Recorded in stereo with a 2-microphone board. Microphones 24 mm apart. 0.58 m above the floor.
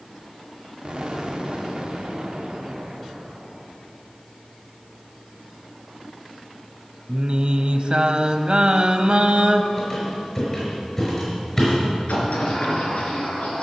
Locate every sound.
0.8 s an explosion: 45° right (ahead or behind), 1.4 m
7.1 s singing: 45° right (ahead or behind), 0.7 m
9.8 s a squeak: 20° left (ahead or behind), 5 m
12.1 s a sliding door: 80° left, 4 m